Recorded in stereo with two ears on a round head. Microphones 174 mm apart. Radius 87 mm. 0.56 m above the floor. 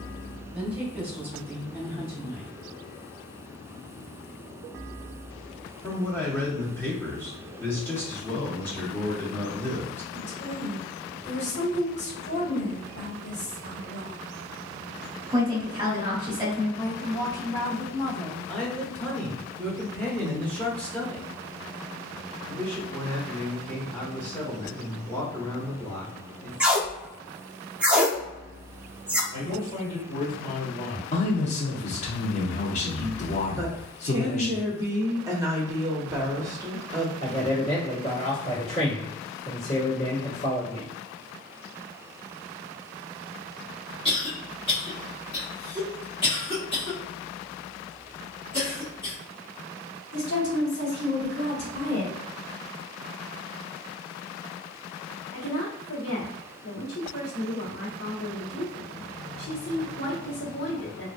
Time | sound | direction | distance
0.5 | a woman speaking | 5° right (ahead or behind) | 1.1 m
5.8 | a man speaking | 10° left (ahead or behind) | 0.9 m
10.1 | a woman speaking | 60° left (ahead or behind) | 1.6 m
15.3 | a woman speaking | 25° right (ahead or behind) | 1.3 m
16.8 | a woman speaking | 20° left (ahead or behind) | 0.6 m
18.5 | a man speaking | 10° left (ahead or behind) | 1.0 m
22.5 | a man speaking | 10° left (ahead or behind) | 1.3 m
26.6 | tape being pulled | 5° right (ahead or behind) | 0.6 m
29.3 | a man speaking | 45° left (ahead or behind) | 2.0 m
31.1 | a man speaking | 40° left (ahead or behind) | 0.9 m
33.6 | a woman speaking | 15° right (ahead or behind) | 0.6 m
37.2 | a man speaking | 40° left (ahead or behind) | 1.5 m
44.0 | a cough | 30° left (ahead or behind) | 1.4 m
50.1 | a woman speaking | 55° left (ahead or behind) | 1.7 m
55.3 | a woman speaking | 60° left (ahead or behind) | 1.2 m